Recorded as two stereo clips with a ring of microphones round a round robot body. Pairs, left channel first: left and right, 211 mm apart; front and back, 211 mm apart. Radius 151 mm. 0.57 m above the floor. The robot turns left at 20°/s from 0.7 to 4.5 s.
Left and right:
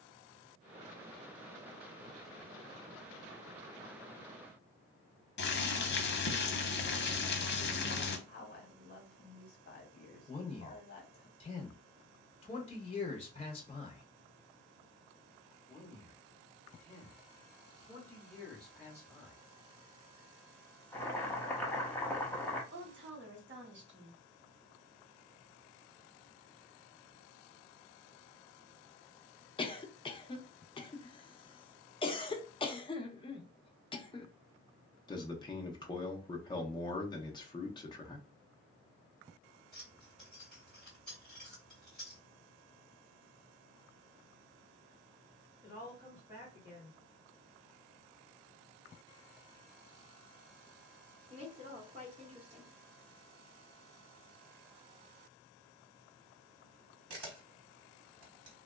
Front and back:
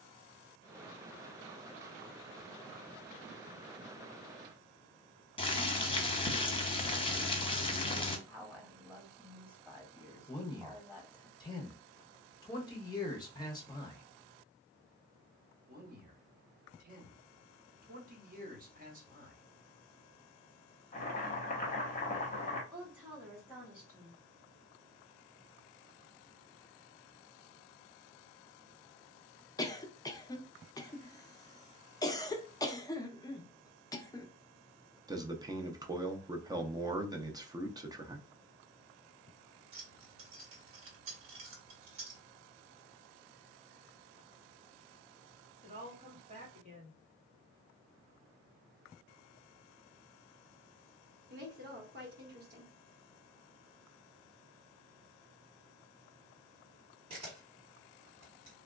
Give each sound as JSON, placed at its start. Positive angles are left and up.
{"t": 5.4, "sound": "boiling", "azimuth_deg": 65, "distance_m": 0.9}
{"t": 8.3, "sound": "a woman speaking", "azimuth_deg": 100, "distance_m": 1.5}
{"t": 10.3, "sound": "a man speaking", "azimuth_deg": 55, "distance_m": 0.8}
{"t": 15.7, "sound": "a man speaking", "azimuth_deg": 170, "distance_m": 1.5}
{"t": 20.9, "sound": "boiling", "azimuth_deg": 15, "distance_m": 1.1}
{"t": 22.7, "sound": "a woman speaking", "azimuth_deg": -95, "distance_m": 1.2}
{"t": 29.6, "sound": "a cough", "azimuth_deg": 55, "distance_m": 0.7}
{"t": 35.1, "sound": "a man speaking", "azimuth_deg": 130, "distance_m": 0.6}
{"t": 39.7, "sound": "keys jangling", "azimuth_deg": 180, "distance_m": 1.3}
{"t": 45.6, "sound": "a woman speaking", "azimuth_deg": -160, "distance_m": 1.4}
{"t": 51.3, "sound": "a woman speaking", "azimuth_deg": -150, "distance_m": 1.0}
{"t": 57.1, "sound": "a camera shutter", "azimuth_deg": -115, "distance_m": 1.4}